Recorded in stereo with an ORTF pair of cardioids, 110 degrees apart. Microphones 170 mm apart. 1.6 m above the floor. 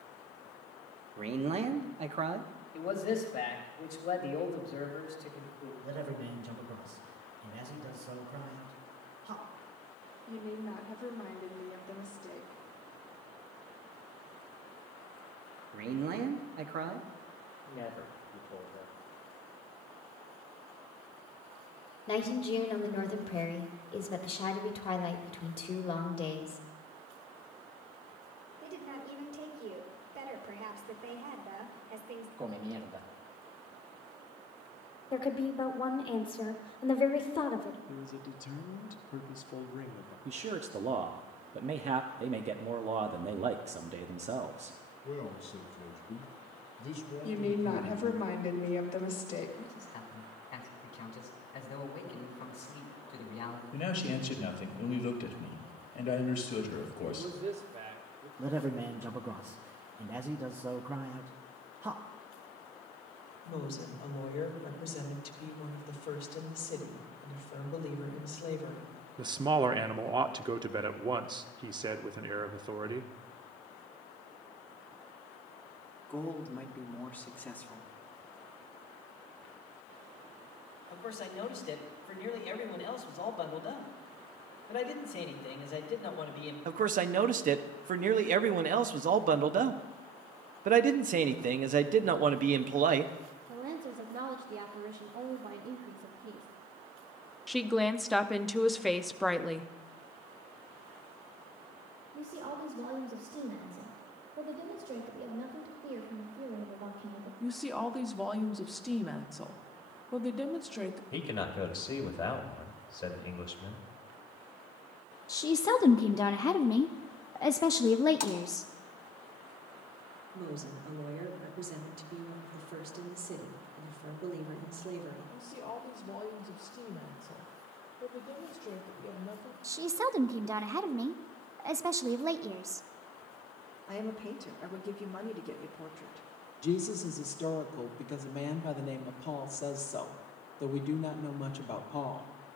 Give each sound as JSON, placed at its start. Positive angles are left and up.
{"t": 1.2, "sound": "a man speaking", "azimuth_deg": -40, "distance_m": 1.0}
{"t": 2.7, "sound": "a man speaking", "azimuth_deg": 55, "distance_m": 3.0}
{"t": 5.8, "sound": "a man speaking", "azimuth_deg": -70, "distance_m": 2.5}
{"t": 10.3, "sound": "a woman speaking", "azimuth_deg": 25, "distance_m": 1.4}
{"t": 15.7, "sound": "a man speaking", "azimuth_deg": -65, "distance_m": 0.9}
{"t": 17.7, "sound": "a man speaking", "azimuth_deg": 60, "distance_m": 1.8}
{"t": 22.1, "sound": "a woman speaking", "azimuth_deg": 35, "distance_m": 1.9}
{"t": 28.6, "sound": "a woman speaking", "azimuth_deg": -70, "distance_m": 2.0}
{"t": 32.4, "sound": "a man speaking", "azimuth_deg": -25, "distance_m": 1.1}
{"t": 35.1, "sound": "a woman speaking", "azimuth_deg": 30, "distance_m": 1.7}
{"t": 37.9, "sound": "a man speaking", "azimuth_deg": 50, "distance_m": 1.1}
{"t": 40.2, "sound": "a man speaking", "azimuth_deg": -40, "distance_m": 0.7}
{"t": 45.0, "sound": "a man speaking", "azimuth_deg": 40, "distance_m": 2.5}
{"t": 47.2, "sound": "a woman speaking", "azimuth_deg": 50, "distance_m": 2.5}
{"t": 49.6, "sound": "a man speaking", "azimuth_deg": 60, "distance_m": 3.0}
{"t": 53.7, "sound": "a man speaking", "azimuth_deg": 55, "distance_m": 2.5}
{"t": 57.1, "sound": "a man speaking", "azimuth_deg": -40, "distance_m": 1.5}
{"t": 58.4, "sound": "a man speaking", "azimuth_deg": -20, "distance_m": 0.8}
{"t": 63.5, "sound": "a woman speaking", "azimuth_deg": 60, "distance_m": 2.5}
{"t": 69.2, "sound": "a man speaking", "azimuth_deg": -25, "distance_m": 0.8}
{"t": 76.1, "sound": "a man speaking", "azimuth_deg": 10, "distance_m": 1.3}
{"t": 80.9, "sound": "a man speaking", "azimuth_deg": 65, "distance_m": 3.0}
{"t": 86.7, "sound": "a man speaking", "azimuth_deg": -55, "distance_m": 0.8}
{"t": 93.5, "sound": "a woman speaking", "azimuth_deg": -55, "distance_m": 1.0}
{"t": 97.5, "sound": "a woman speaking", "azimuth_deg": 0, "distance_m": 0.7}
{"t": 102.1, "sound": "a woman speaking", "azimuth_deg": -55, "distance_m": 1.9}
{"t": 107.4, "sound": "a woman speaking", "azimuth_deg": 0, "distance_m": 1.1}
{"t": 111.1, "sound": "a man speaking", "azimuth_deg": 25, "distance_m": 1.8}
{"t": 115.3, "sound": "a woman speaking", "azimuth_deg": 20, "distance_m": 0.5}
{"t": 118.2, "sound": "a splash", "azimuth_deg": 55, "distance_m": 1.8}
{"t": 120.3, "sound": "a woman speaking", "azimuth_deg": -60, "distance_m": 1.8}
{"t": 125.3, "sound": "a woman speaking", "azimuth_deg": 45, "distance_m": 2.0}
{"t": 129.6, "sound": "a woman speaking", "azimuth_deg": -20, "distance_m": 0.5}
{"t": 133.9, "sound": "a woman speaking", "azimuth_deg": 20, "distance_m": 1.0}
{"t": 136.6, "sound": "a woman speaking", "azimuth_deg": 40, "distance_m": 1.8}